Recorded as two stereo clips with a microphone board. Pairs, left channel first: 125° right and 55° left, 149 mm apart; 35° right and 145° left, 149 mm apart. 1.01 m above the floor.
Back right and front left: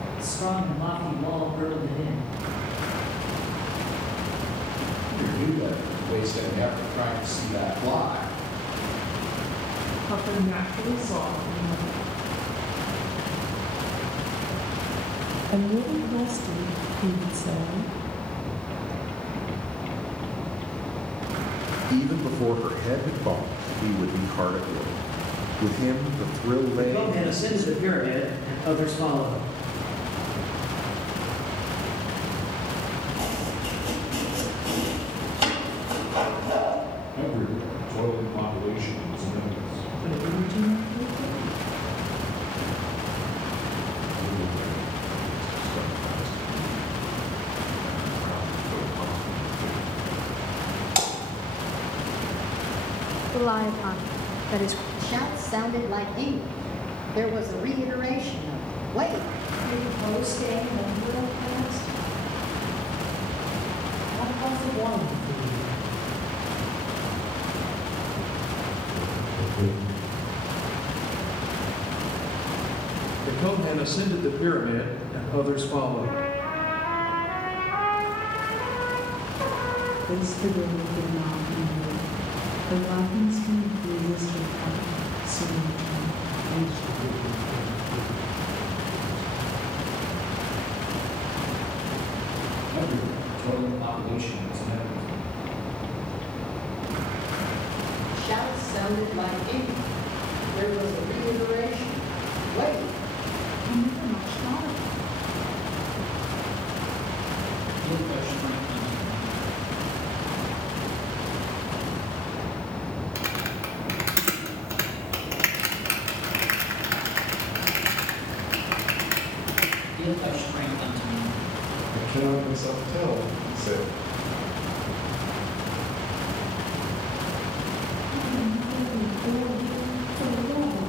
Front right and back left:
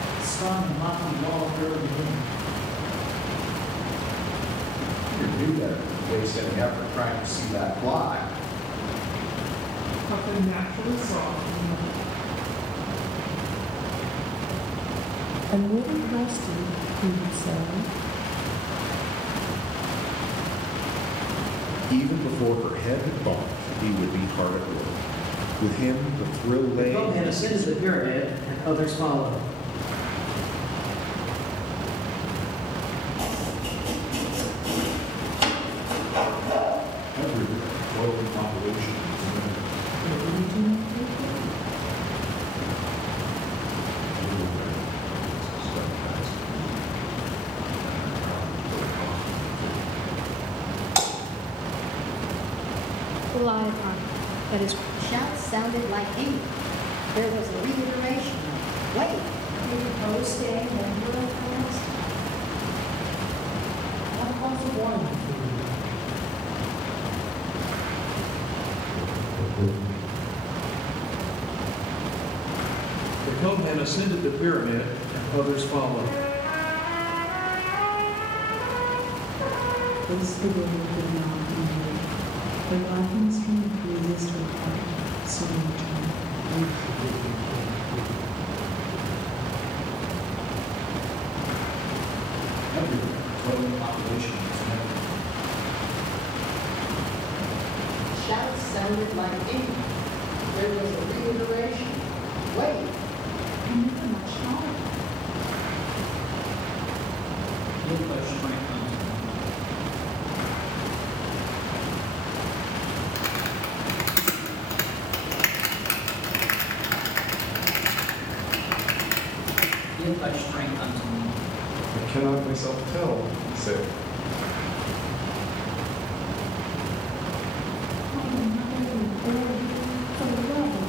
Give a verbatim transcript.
strong and lofty wall early in. You do that, waste any effort trying to see that fly. Something naturally soft. A little rusty, he would say. Even before her head had bumped, he would be hard at work. With him, the thrill lay. Go ahead, ascend to the pyramid, and others follow. Rely upon it. That is, shouts sounded like anger. There was a reiteration of, wait, did the post stay and the little post? What was the one for you? The Kohen ascended the pyramid, and others followed. Face the day did not move. The weapons can be listed out, so total population is never. Shouts sounded like anger. There was a reiteration. Wait, you never much smaller. Look by strength. By strength unto me. I cannot myself tell, he said.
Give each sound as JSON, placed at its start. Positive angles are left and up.
{"t": 0.2, "sound": "a man speaking", "azimuth_deg": -95, "distance_m": 1.9}
{"t": 5.1, "sound": "a man speaking", "azimuth_deg": 40, "distance_m": 2.5}
{"t": 10.1, "sound": "a woman speaking", "azimuth_deg": -60, "distance_m": 1.1}
{"t": 15.5, "sound": "a woman speaking", "azimuth_deg": 90, "distance_m": 0.7}
{"t": 21.9, "sound": "a man speaking", "azimuth_deg": -10, "distance_m": 0.8}
{"t": 26.8, "sound": "a man speaking", "azimuth_deg": -95, "distance_m": 2.5}
{"t": 33.2, "sound": "chopping", "azimuth_deg": 100, "distance_m": 1.8}
{"t": 37.1, "sound": "a man speaking", "azimuth_deg": -95, "distance_m": 2.5}
{"t": 40.0, "sound": "a woman speaking", "azimuth_deg": 165, "distance_m": 1.5}
{"t": 44.1, "sound": "a man speaking", "azimuth_deg": -75, "distance_m": 2.0}
{"t": 51.0, "sound": "a splash", "azimuth_deg": 75, "distance_m": 1.4}
{"t": 53.3, "sound": "a woman speaking", "azimuth_deg": 170, "distance_m": 0.5}
{"t": 54.9, "sound": "a woman speaking", "azimuth_deg": 115, "distance_m": 1.0}
{"t": 59.6, "sound": "a woman speaking", "azimuth_deg": -100, "distance_m": 2.0}
{"t": 64.2, "sound": "a woman speaking", "azimuth_deg": 180, "distance_m": 1.8}
{"t": 68.9, "sound": "laughter", "azimuth_deg": -75, "distance_m": 2.5}
{"t": 73.3, "sound": "a man speaking", "azimuth_deg": -75, "distance_m": 1.1}
{"t": 76.0, "sound": "a trumpet", "azimuth_deg": -55, "distance_m": 2.0}
{"t": 80.1, "sound": "a woman speaking", "azimuth_deg": 165, "distance_m": 1.1}
{"t": 86.3, "sound": "a man speaking", "azimuth_deg": 70, "distance_m": 2.0}
{"t": 92.7, "sound": "a man speaking", "azimuth_deg": 50, "distance_m": 2.0}
{"t": 98.1, "sound": "a woman speaking", "azimuth_deg": -90, "distance_m": 3.0}
{"t": 103.7, "sound": "a woman speaking", "azimuth_deg": 155, "distance_m": 1.1}
{"t": 107.8, "sound": "a man speaking", "azimuth_deg": 30, "distance_m": 2.0}
{"t": 113.2, "sound": "typing on a keyboard", "azimuth_deg": 10, "distance_m": 0.5}
{"t": 120.0, "sound": "a man speaking", "azimuth_deg": 45, "distance_m": 1.8}
{"t": 121.9, "sound": "a man speaking", "azimuth_deg": 60, "distance_m": 1.1}
{"t": 128.1, "sound": "a woman speaking", "azimuth_deg": 65, "distance_m": 2.0}